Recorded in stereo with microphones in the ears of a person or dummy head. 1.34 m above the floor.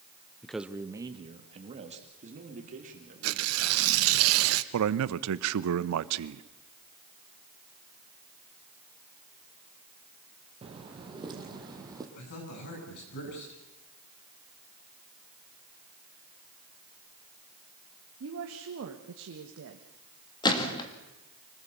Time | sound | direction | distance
0.4 | a man speaking | 5° left (ahead or behind) | 0.8 m
3.2 | tearing paper | 75° right (ahead or behind) | 0.9 m
4.7 | a man speaking | 75° right (ahead or behind) | 0.8 m
10.6 | footsteps | 30° right (ahead or behind) | 2.5 m
12.2 | a man speaking | 60° left (ahead or behind) | 9 m
18.2 | a woman speaking | 70° right (ahead or behind) | 1.5 m
20.4 | a gunshot | 25° left (ahead or behind) | 2 m